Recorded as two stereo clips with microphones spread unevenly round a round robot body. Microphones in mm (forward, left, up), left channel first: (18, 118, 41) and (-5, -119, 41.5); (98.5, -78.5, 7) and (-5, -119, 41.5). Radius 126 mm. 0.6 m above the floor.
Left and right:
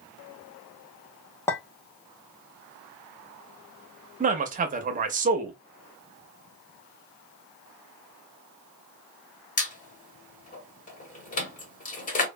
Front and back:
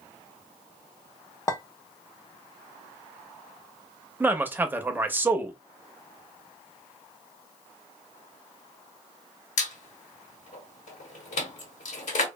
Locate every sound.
1.5 s a clink: 10° left, 0.7 m
4.2 s a man speaking: 70° right, 0.6 m
9.6 s a squeak: 25° left, 0.9 m